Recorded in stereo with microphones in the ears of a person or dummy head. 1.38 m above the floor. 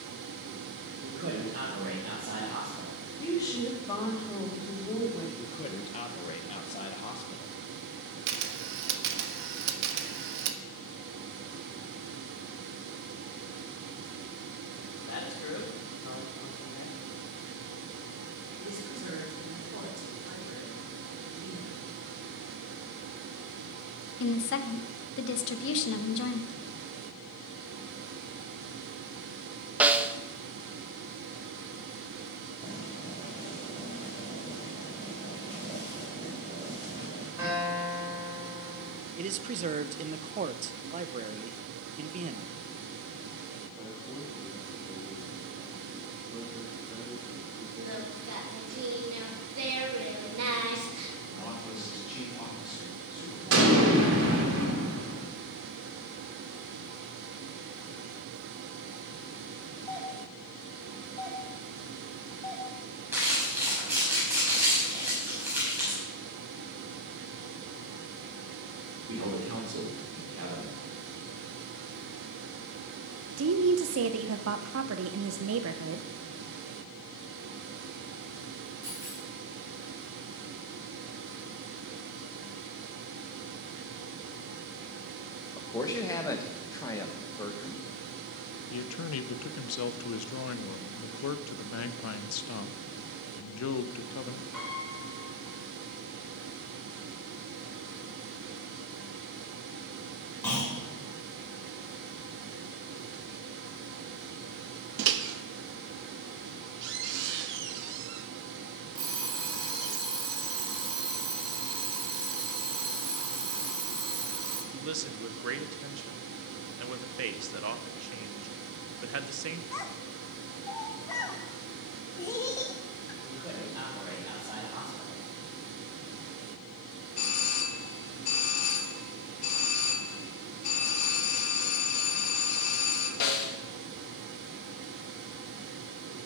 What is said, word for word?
We couldn't operate outside a hospital. You should have gone home to Woolworth. We couldn't operate outside a hospital. That is true. Is preserved in the forest library. In the second, the distribution of enjoyment. It is preserved in the court library in Vienna. Look at the team, they're really nice. Office chief officer. We hold a council, cabinet. Do you mean to say that you have bought property in this neighborhood? Of course you haven't, Triumph Bertram. The attorney betook himself to his drawing room, the clerk to the Magpie Stump, and Job to Covent. Listened with great attention and with a face that often changed, but had the same. We couldn't operate outside a hospital.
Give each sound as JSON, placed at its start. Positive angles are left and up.
{"t": 1.0, "sound": "a man speaking", "side_deg": -55, "distance_m": 2.0}
{"t": 3.2, "sound": "a woman speaking", "side_deg": 20, "distance_m": 3.5}
{"t": 5.4, "sound": "a man speaking", "side_deg": 40, "distance_m": 1.1}
{"t": 8.3, "sound": "a camera shutter", "side_deg": -60, "distance_m": 1.3}
{"t": 15.0, "sound": "a man speaking", "side_deg": 80, "distance_m": 3.0}
{"t": 18.6, "sound": "a man speaking", "side_deg": -85, "distance_m": 4.0}
{"t": 24.2, "sound": "a woman speaking", "side_deg": 70, "distance_m": 1.0}
{"t": 29.8, "sound": "a snare drum", "side_deg": -5, "distance_m": 0.7}
{"t": 32.6, "sound": "boiling", "side_deg": -30, "distance_m": 5.0}
{"t": 37.4, "sound": "a guitar", "side_deg": -15, "distance_m": 5.5}
{"t": 39.2, "sound": "a man speaking", "side_deg": -35, "distance_m": 0.5}
{"t": 43.8, "sound": "a man speaking", "side_deg": -30, "distance_m": 7.0}
{"t": 47.8, "sound": "singing", "side_deg": -80, "distance_m": 2.5}
{"t": 51.3, "sound": "a man speaking", "side_deg": -5, "distance_m": 7.0}
{"t": 53.5, "sound": "an explosion", "side_deg": -70, "distance_m": 3.5}
{"t": 59.9, "sound": "a doorbell", "side_deg": 20, "distance_m": 2.0}
{"t": 63.1, "sound": "crumpling", "side_deg": -10, "distance_m": 6.0}
{"t": 69.1, "sound": "a man speaking", "side_deg": -85, "distance_m": 3.0}
{"t": 73.4, "sound": "a woman speaking", "side_deg": -80, "distance_m": 0.7}
{"t": 78.8, "sound": "a dropped coin", "side_deg": -25, "distance_m": 6.5}
{"t": 85.6, "sound": "a man speaking", "side_deg": 15, "distance_m": 1.4}
{"t": 88.7, "sound": "a man speaking", "side_deg": 85, "distance_m": 0.7}
{"t": 94.5, "sound": "a piano", "side_deg": -5, "distance_m": 5.5}
{"t": 100.4, "sound": "a clunk", "side_deg": 10, "distance_m": 6.5}
{"t": 105.0, "sound": "a microwave", "side_deg": -60, "distance_m": 0.8}
{"t": 109.0, "sound": "an alarm clock", "side_deg": -25, "distance_m": 2.0}
{"t": 114.7, "sound": "a man speaking", "side_deg": -70, "distance_m": 0.8}
{"t": 119.7, "sound": "a child speaking", "side_deg": 15, "distance_m": 1.8}
{"t": 123.2, "sound": "a man speaking", "side_deg": -15, "distance_m": 5.5}
{"t": 127.2, "sound": "a doorbell", "side_deg": 40, "distance_m": 1.8}
{"t": 133.2, "sound": "a snare drum", "side_deg": 60, "distance_m": 2.0}